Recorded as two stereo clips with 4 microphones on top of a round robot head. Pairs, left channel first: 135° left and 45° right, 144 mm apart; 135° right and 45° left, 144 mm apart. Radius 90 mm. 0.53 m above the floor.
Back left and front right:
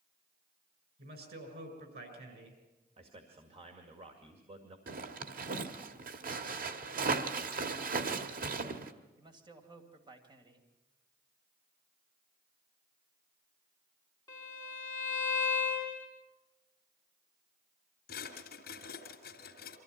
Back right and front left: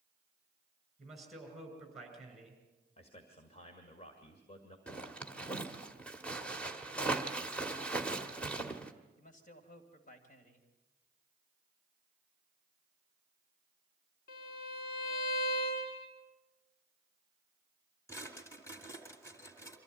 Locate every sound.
1.0 s a man speaking: 45° right, 6 m
3.0 s a man speaking: 90° right, 2 m
4.9 s a zipper: 50° right, 1.4 m
9.2 s a man speaking: 105° right, 2.5 m
14.3 s a violin: 155° right, 3.5 m
18.1 s a drawer: 155° left, 2 m